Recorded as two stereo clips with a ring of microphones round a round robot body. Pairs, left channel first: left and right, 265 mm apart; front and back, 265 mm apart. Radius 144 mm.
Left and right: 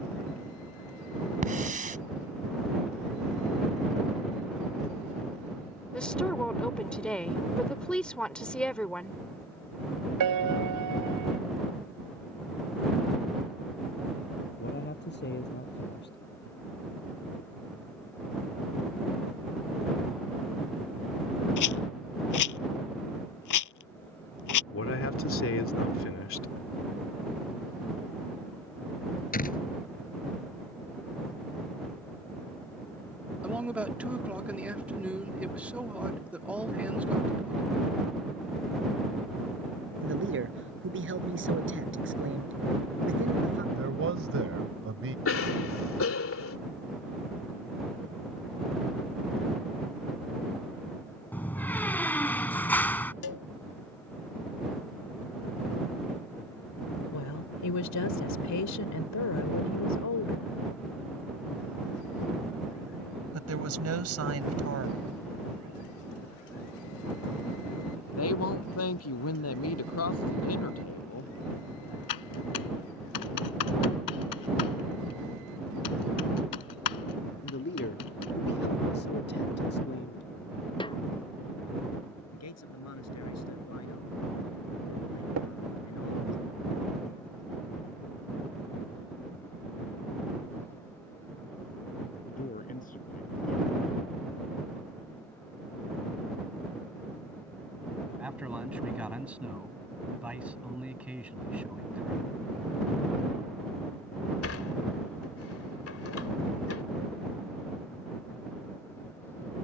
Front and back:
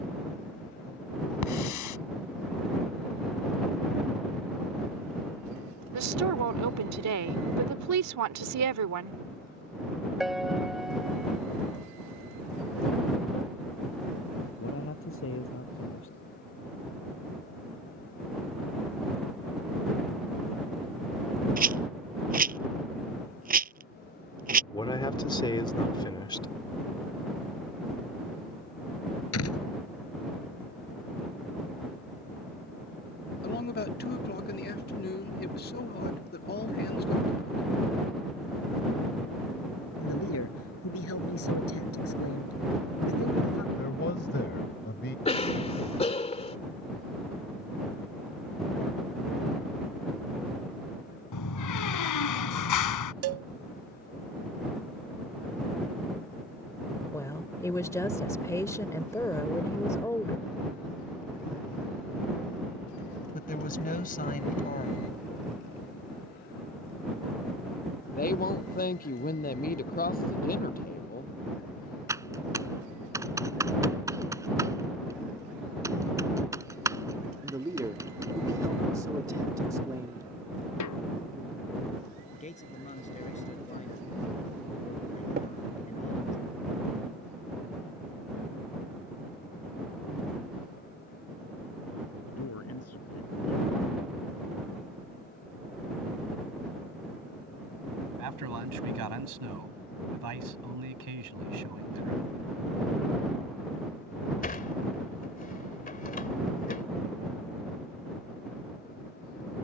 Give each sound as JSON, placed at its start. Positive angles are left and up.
{"t": 1.4, "sound": "a hiss", "azimuth_deg": -30}
{"t": 5.9, "sound": "a woman speaking", "azimuth_deg": 175}
{"t": 10.2, "sound": "a piano", "azimuth_deg": -90}
{"t": 14.6, "sound": "a man speaking", "azimuth_deg": 40}
{"t": 21.6, "sound": "a rattle", "azimuth_deg": 120}
{"t": 24.7, "sound": "a man speaking", "azimuth_deg": 70}
{"t": 29.3, "sound": "a door slam", "azimuth_deg": 30}
{"t": 33.4, "sound": "a man speaking", "azimuth_deg": -10}
{"t": 40.0, "sound": "a man speaking", "azimuth_deg": -45}
{"t": 43.8, "sound": "a man speaking", "azimuth_deg": -55}
{"t": 45.2, "sound": "a cough", "azimuth_deg": 65}
{"t": 51.3, "sound": "a door slam", "azimuth_deg": 5}
{"t": 53.2, "sound": "a cowbell", "azimuth_deg": 145}
{"t": 57.1, "sound": "a woman speaking", "azimuth_deg": 80}
{"t": 63.3, "sound": "a woman speaking", "azimuth_deg": -60}
{"t": 68.2, "sound": "a woman speaking", "azimuth_deg": 55}
{"t": 72.1, "sound": "typing on a keyboard", "azimuth_deg": 100}
{"t": 77.4, "sound": "a man speaking", "azimuth_deg": 110}
{"t": 80.8, "sound": "a snare drum", "azimuth_deg": 20}
{"t": 82.3, "sound": "a man speaking", "azimuth_deg": 65}
{"t": 85.4, "sound": "tapping", "azimuth_deg": -125}
{"t": 92.3, "sound": "a man speaking", "azimuth_deg": 30}
{"t": 98.2, "sound": "a man speaking", "azimuth_deg": -175}
{"t": 104.4, "sound": "a sliding door", "azimuth_deg": 60}